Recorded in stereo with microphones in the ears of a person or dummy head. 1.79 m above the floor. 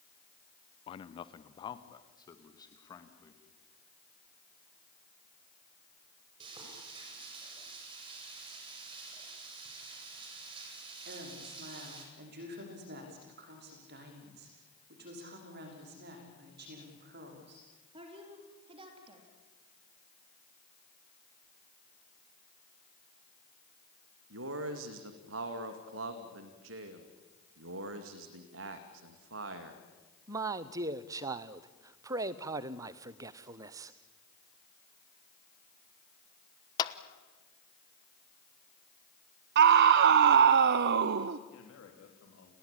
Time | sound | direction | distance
0.9 | a man speaking | 35° left (ahead or behind) | 1.1 m
6.4 | frying | 35° right (ahead or behind) | 7.5 m
11.1 | a woman speaking | 50° right (ahead or behind) | 5.5 m
17.9 | a woman speaking | 35° right (ahead or behind) | 3 m
24.3 | a man speaking | 65° right (ahead or behind) | 2 m
30.3 | a man speaking | 15° right (ahead or behind) | 0.6 m
36.8 | a clap | 25° left (ahead or behind) | 1.2 m
39.5 | a scream | 60° right (ahead or behind) | 0.7 m
41.5 | a man speaking | 85° left | 4 m